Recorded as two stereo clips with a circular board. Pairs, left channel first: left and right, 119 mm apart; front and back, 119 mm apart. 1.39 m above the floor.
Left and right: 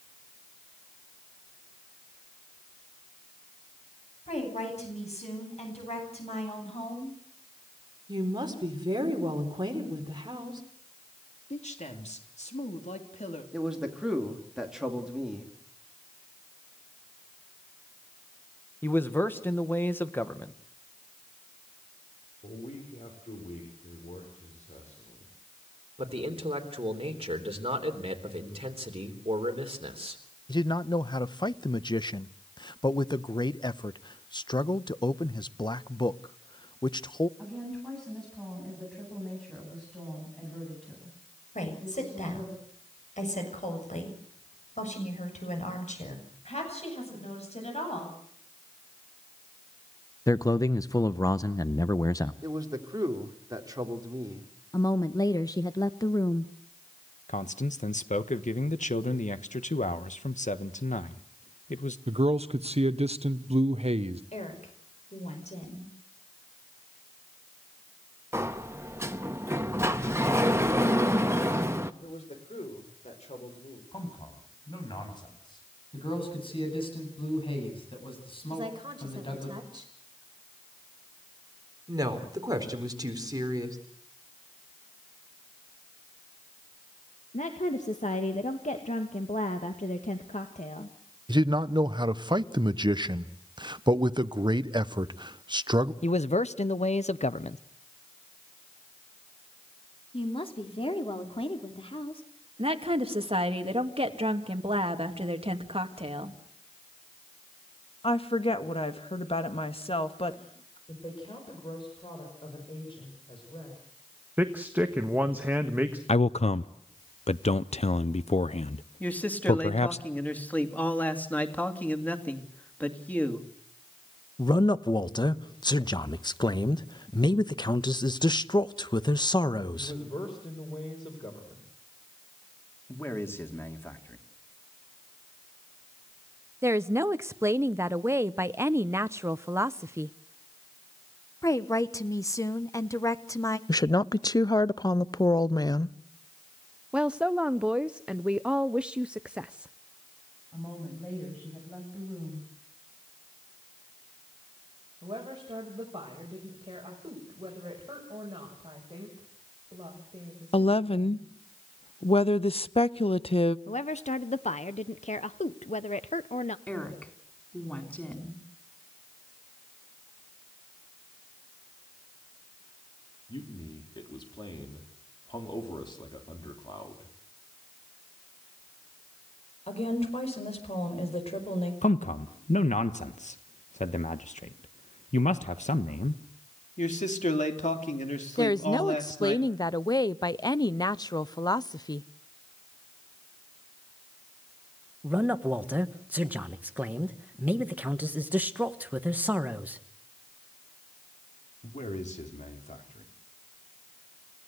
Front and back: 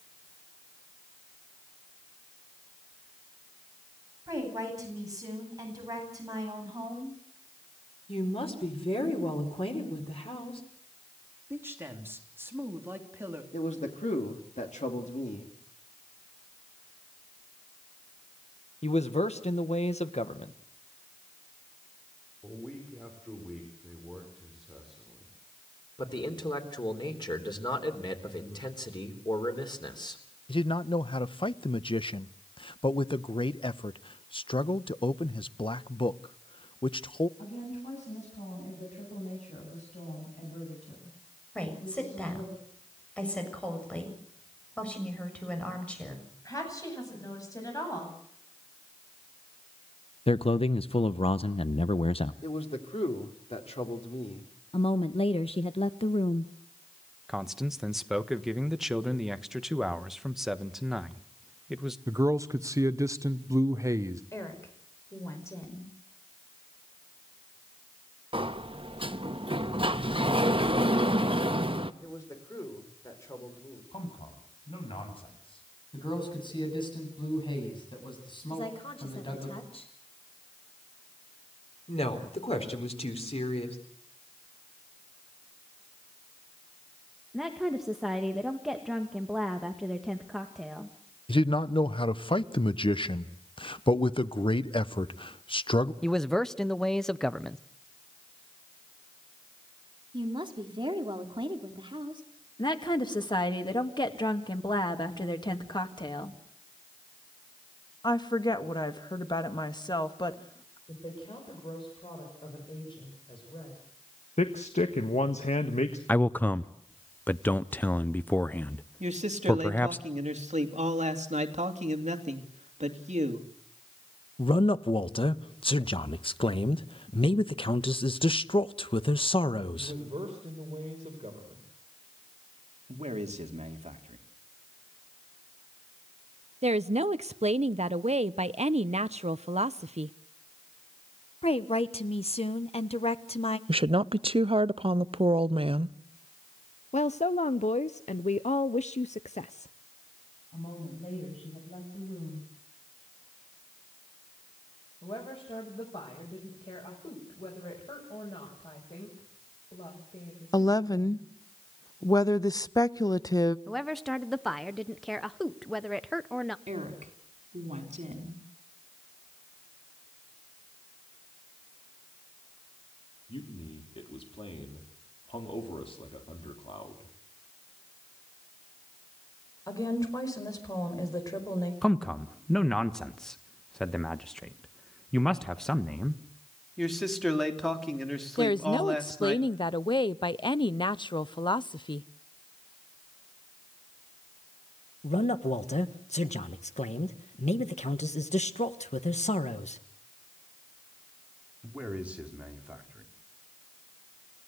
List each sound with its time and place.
4.3 s a woman speaking: 115° left, 10 m; by 7.1 s 120° left, 11.5 m
8.1 s a woman speaking: 35° right, 5 m
11.5 s a man speaking: 110° left, 3.5 m
13.5 s a man speaking: 5° right, 3 m
18.8 s a man speaking: 20° left, 1.6 m
22.4 s a man speaking: 90° left, 5.5 m
26.0 s a man speaking: 50° right, 3.5 m
30.5 s a man speaking: 40° left, 0.7 m
37.4 s a woman speaking: 5° left, 9.5 m
41.5 s a woman speaking: 80° left, 7 m
46.5 s a woman speaking: 60° left, 9 m
50.3 s a man speaking: 30° left, 0.7 m
52.4 s a man speaking: 30° right, 3 m
54.7 s a woman speaking: 30° left, 0.9 m
57.3 s a man speaking: 90° left, 1.3 m
62.1 s a man speaking: 120° right, 0.8 m
64.3 s a woman speaking: 65° left, 5.5 m
68.3 s a sliding door: 155° right, 0.9 m
72.0 s a man speaking: 65° left, 6 m
73.9 s a man speaking: 40° left, 7.5 m
75.9 s a man speaking: 45° left, 9 m
78.5 s a woman speaking: 40° right, 6.5 m
81.9 s a woman speaking: 30° right, 4 m
87.3 s a woman speaking: 90° left, 1.9 m
91.3 s a man speaking: 40° right, 1.0 m
96.0 s a man speaking: 85° left, 0.7 m
100.1 s a woman speaking: 130° left, 3 m
102.6 s a woman speaking: 50° right, 2.5 m
108.0 s a woman speaking: 50° left, 1.8 m
110.9 s a woman speaking: 45° left, 6.5 m
114.4 s a man speaking: 15° right, 1.4 m
116.1 s a man speaking: 75° left, 0.6 m
119.0 s a man speaking: 165° left, 2.5 m
124.4 s a man speaking: 40° left, 0.9 m
129.8 s a man speaking: 140° left, 4.5 m
132.9 s a man speaking: 160° left, 2.5 m
136.6 s a woman speaking: 160° right, 0.6 m
141.4 s a woman speaking: 25° left, 1.2 m
143.7 s a woman speaking: 145° left, 0.5 m
146.9 s a woman speaking: 10° right, 0.6 m
150.5 s a woman speaking: 10° left, 7 m
155.0 s a woman speaking: 40° right, 5.5 m
160.5 s a woman speaking: 55° left, 0.7 m
163.7 s a woman speaking: 90° left, 0.8 m
166.7 s a woman speaking: 165° left, 4 m
173.3 s a man speaking: 40° left, 4 m
179.7 s a woman speaking: 60° left, 5 m
181.8 s a man speaking: 85° left, 1.0 m
186.8 s a man speaking: 85° left, 3 m
188.4 s a woman speaking: 40° left, 0.6 m
195.0 s a man speaking: 15° right, 1.5 m
201.6 s a man speaking: 100° left, 3.5 m